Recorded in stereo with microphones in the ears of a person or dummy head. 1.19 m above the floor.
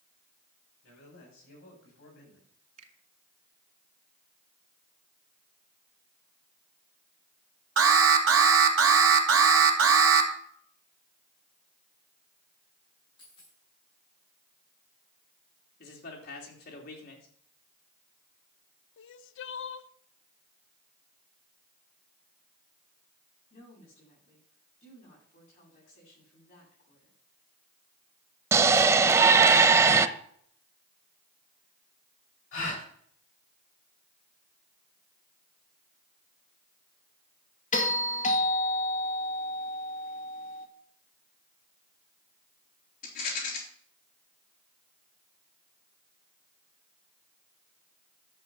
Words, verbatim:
Nevertheless, he awoke before midnight. This is but a passing fit of weakness. Please don't. No, Mister Knightley, do not foretell vexation from that quarter.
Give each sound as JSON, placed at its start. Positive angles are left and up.
{"t": 0.8, "sound": "a man speaking", "side_deg": 50, "distance_m": 7.5}
{"t": 2.8, "sound": "a finger snap", "side_deg": -45, "distance_m": 2.0}
{"t": 7.8, "sound": "an alarm", "side_deg": -75, "distance_m": 3.0}
{"t": 13.2, "sound": "a dropped coin", "side_deg": 30, "distance_m": 6.5}
{"t": 15.8, "sound": "a man speaking", "side_deg": 55, "distance_m": 3.0}
{"t": 19.0, "sound": "crying", "side_deg": 75, "distance_m": 0.7}
{"t": 23.5, "sound": "a woman speaking", "side_deg": 45, "distance_m": 8.0}
{"t": 28.5, "sound": "a shout", "side_deg": -20, "distance_m": 1.0}
{"t": 32.5, "sound": "a gasp", "side_deg": 55, "distance_m": 8.0}
{"t": 37.7, "sound": "a doorbell", "side_deg": 40, "distance_m": 1.9}
{"t": 43.0, "sound": "a rattle", "side_deg": 50, "distance_m": 3.0}